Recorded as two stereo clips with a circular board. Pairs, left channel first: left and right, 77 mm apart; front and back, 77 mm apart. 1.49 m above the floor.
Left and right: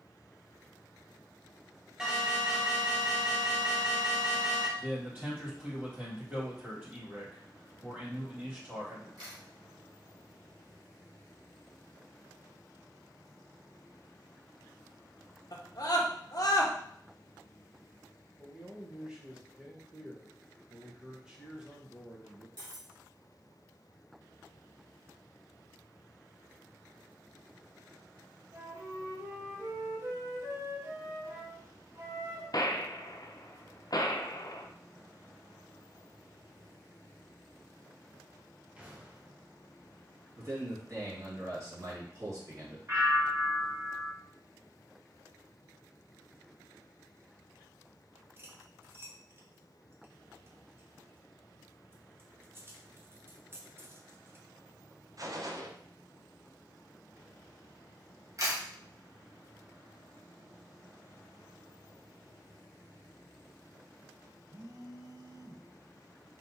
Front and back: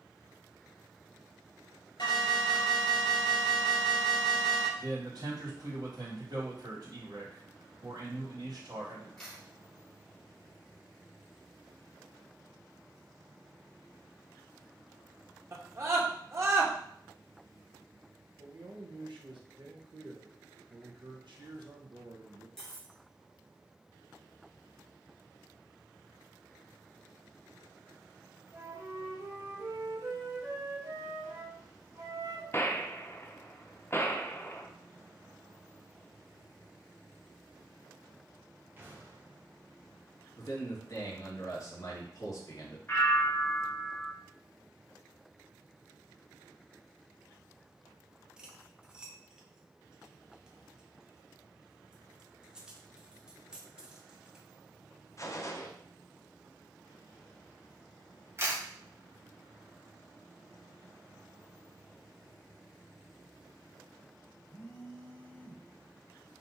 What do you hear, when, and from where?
2.0 s an alarm: 10° right, 2.5 m
4.8 s a man speaking: 150° right, 2 m
9.2 s a camera shutter: 75° right, 2.5 m
15.5 s a scream: 125° left, 1.0 m
18.4 s a man speaking: 170° right, 1.2 m
22.6 s cutlery clinking: 85° right, 1.7 m
28.5 s a flute: 140° right, 1.1 m
32.5 s a gunshot: 60° left, 0.5 m
38.8 s an explosion: 145° right, 1.3 m
40.4 s a man speaking: 45° right, 1.8 m
42.9 s a bell: 55° right, 1.5 m
48.4 s cutlery clinking: 110° right, 0.8 m
55.2 s a gunshot: 50° right, 0.7 m
58.4 s a camera shutter: 130° right, 1.3 m
64.5 s a phone buzzing: 60° right, 0.6 m